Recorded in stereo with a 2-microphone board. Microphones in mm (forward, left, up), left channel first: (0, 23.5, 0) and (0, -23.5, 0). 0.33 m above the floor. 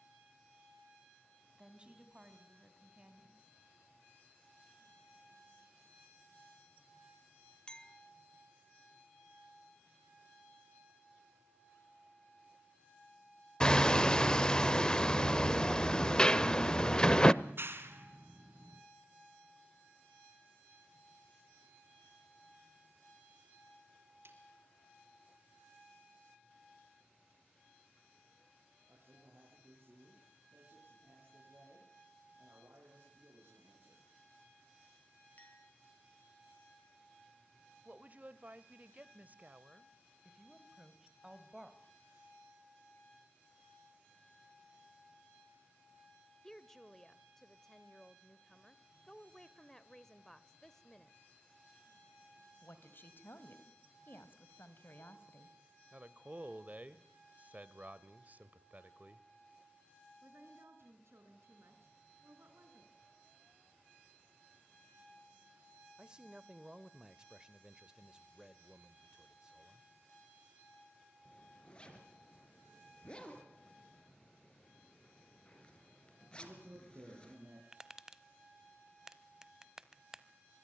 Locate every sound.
1.6 s a woman speaking: 25° right (ahead or behind), 3 m
7.7 s a clink: 20° left (ahead or behind), 0.6 m
13.6 s hammering: 20° left (ahead or behind), 0.6 m
17.4 s a clap: 60° right (ahead or behind), 2.5 m
24.2 s a snare drum: 65° right (ahead or behind), 4 m
28.9 s a man speaking: 55° right (ahead or behind), 8 m
35.4 s a clink: 35° left (ahead or behind), 5 m
37.9 s a woman speaking: 40° right (ahead or behind), 1.1 m
40.2 s a woman speaking: 15° right (ahead or behind), 2 m
46.4 s a woman speaking: 10° left (ahead or behind), 0.9 m
52.6 s a woman speaking: 55° left (ahead or behind), 2 m
55.9 s a man speaking: 40° right (ahead or behind), 1.0 m
60.2 s a woman speaking: 75° right (ahead or behind), 4.5 m
66.0 s a man speaking: 20° right (ahead or behind), 1.1 m
71.2 s a zipper: 25° left (ahead or behind), 3.5 m
76.4 s a man speaking: 70° right (ahead or behind), 7 m
77.7 s tapping: 15° right (ahead or behind), 1.0 m